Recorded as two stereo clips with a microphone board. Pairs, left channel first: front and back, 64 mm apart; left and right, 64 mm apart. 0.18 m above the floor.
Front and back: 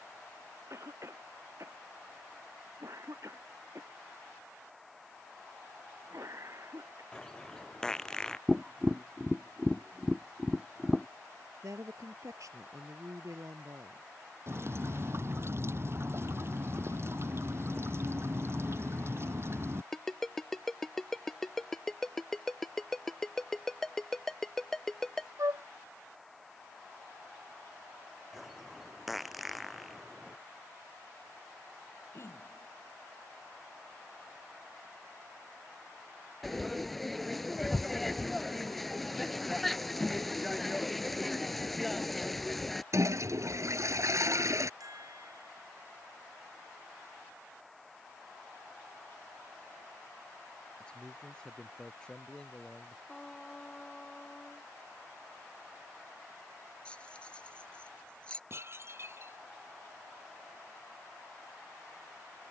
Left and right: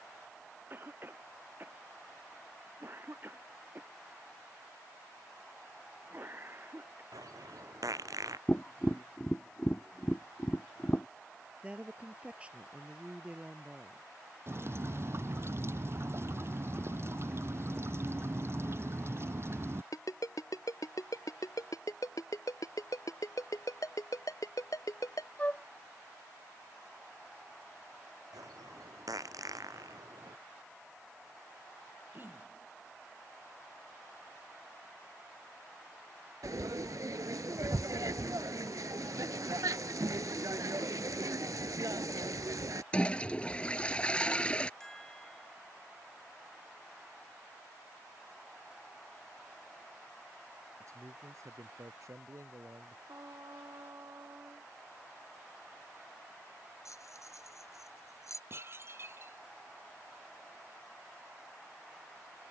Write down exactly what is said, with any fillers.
That of a confectioner in the Rue des Lombards. Movements have been felt trembling along the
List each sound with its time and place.
0.7 s a cough: 145° right
7.1 s a bird: 80° right
8.5 s tapping: 110° left
11.6 s a woman speaking: 160° right
14.5 s dripping: 135° right
19.9 s a ringtone: 85° left
25.4 s a flute: 155° left
28.3 s a bird: 90° right
32.1 s throat clearing: 40° right
36.4 s frying: 85° right
42.9 s a toilet flushing: 160° left
44.8 s a chime: 170° left
50.8 s a man speaking: 75° right
53.1 s a trumpet: 75° right
56.9 s keys jangling: 70° left
58.5 s dishes clattering: 135° right